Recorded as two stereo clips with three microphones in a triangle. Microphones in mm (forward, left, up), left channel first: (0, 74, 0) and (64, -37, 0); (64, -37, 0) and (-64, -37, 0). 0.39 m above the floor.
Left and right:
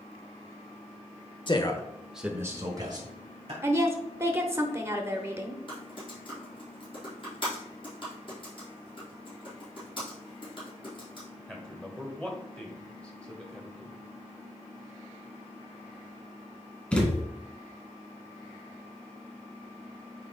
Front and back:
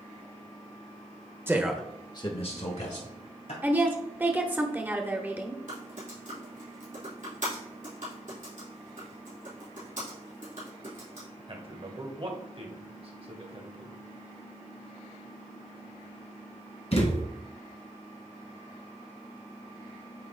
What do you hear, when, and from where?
1.5 s a man speaking: 120° left, 1.0 m; by 3.5 s 10° right, 2.5 m
3.6 s a woman speaking: 115° right, 1.0 m
5.7 s typing on a keyboard: 170° left, 3.5 m
11.5 s a man speaking: 160° right, 1.8 m
16.9 s a thud: 40° left, 1.6 m